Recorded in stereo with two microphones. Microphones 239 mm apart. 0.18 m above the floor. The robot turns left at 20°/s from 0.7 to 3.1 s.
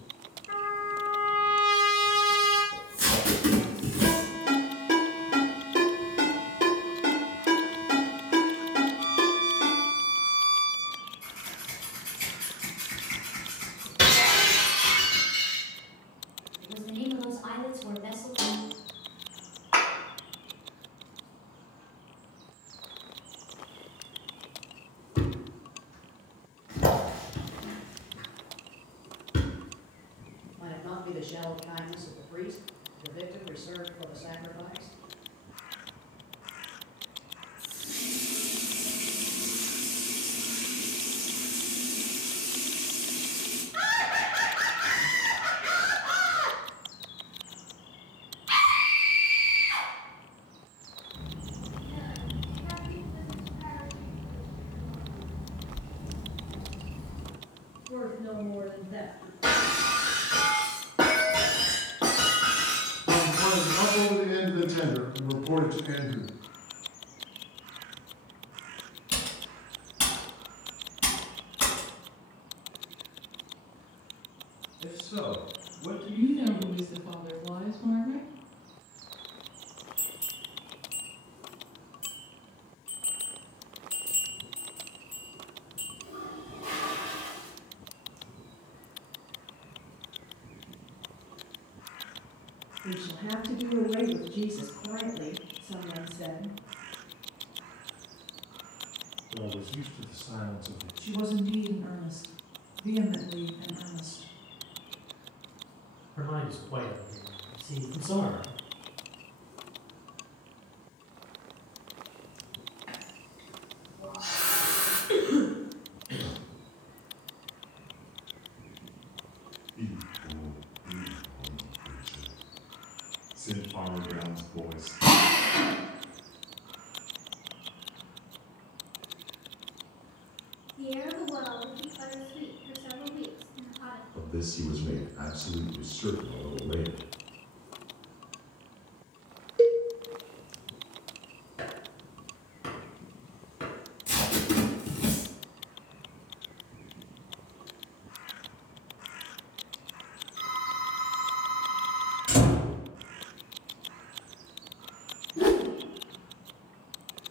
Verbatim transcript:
The shallow kindness of the priest, the victim reserved for the sacrifice. Worth no more than that. Over the end of the tender and report it to Andrew. If so, what do you You know who is the father of lies, Margaret? We shall have to do away with Jesus quietly, someone said. But I was used to the silence of it. She was indeed in earnest, vehemently in earnest. Her mind is quiet, it seems, and so are her. Said Farmer Brown's voice. The air of the well would be utter sweet for several weeks in the cottage. Of this he was made absolutely certain a little later.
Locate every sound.
0.5 s a trumpet: 145° left, 0.7 m; by 2.6 s 105° left, 0.7 m
2.7 s tape being pulled: 60° right (ahead or behind), 0.9 m
4.0 s a ringtone: 50° right (ahead or behind), 1.5 m
9.0 s a violin: 25° left (ahead or behind), 1.8 m
11.2 s scissors: 40° right (ahead or behind), 0.9 m
14.0 s breaking glass: 50° right (ahead or behind), 1.6 m
16.6 s a woman speaking: 10° left (ahead or behind), 1.0 m
18.4 s a snare drum: 10° right (ahead or behind), 1.3 m
19.7 s a clap: 10° right (ahead or behind), 0.8 m
25.2 s a thud: 35° left (ahead or behind), 0.9 m
30.6 s a man speaking: 20° left (ahead or behind), 1.0 m
37.6 s a running tap: centre (ahead or behind), 1.5 m
43.7 s laughter: 20° right (ahead or behind), 1.2 m
48.5 s a scream: 20° right (ahead or behind), 1.8 m
51.1 s a child speaking: 20° left (ahead or behind), 0.8 m
57.9 s a woman speaking: 35° right (ahead or behind), 1.4 m
59.4 s breaking glass: 15° right (ahead or behind), 0.8 m
63.1 s a man speaking: 10° left (ahead or behind), 1.5 m
69.1 s typing on a keyboard: 10° left (ahead or behind), 1.8 m
74.8 s a man speaking: 20° left (ahead or behind), 1.3 m
76.1 s a woman speaking: 25° right (ahead or behind), 1.2 m
80.0 s a bell: centre (ahead or behind), 1.6 m
86.0 s a toilet flushing: 30° right (ahead or behind), 0.9 m
92.8 s a woman speaking: 30° right (ahead or behind), 1.3 m
99.3 s a man speaking: 20° right (ahead or behind), 1.2 m
101.0 s a woman speaking: 20° right (ahead or behind), 1.0 m
106.2 s a man speaking: 25° left (ahead or behind), 1.1 m
112.9 s a running tap: 10° right (ahead or behind), 1.0 m
115.1 s a cough: 35° right (ahead or behind), 1.2 m
119.8 s a man speaking: centre (ahead or behind), 1.4 m
125.0 s a drill: 20° left (ahead or behind), 0.6 m
130.8 s a woman speaking: 25° left (ahead or behind), 1.6 m
134.1 s a man speaking: 20° right (ahead or behind), 1.3 m
139.6 s a cowbell: 20° right (ahead or behind), 0.5 m
141.6 s chopping: 30° left (ahead or behind), 1.2 m
144.1 s tape being pulled: 30° left (ahead or behind), 0.7 m
150.4 s a phone ringing: 40° left (ahead or behind), 1.4 m
152.3 s a door slam: 20° right (ahead or behind), 1.5 m
155.4 s a whoosh: 20° left (ahead or behind), 1.5 m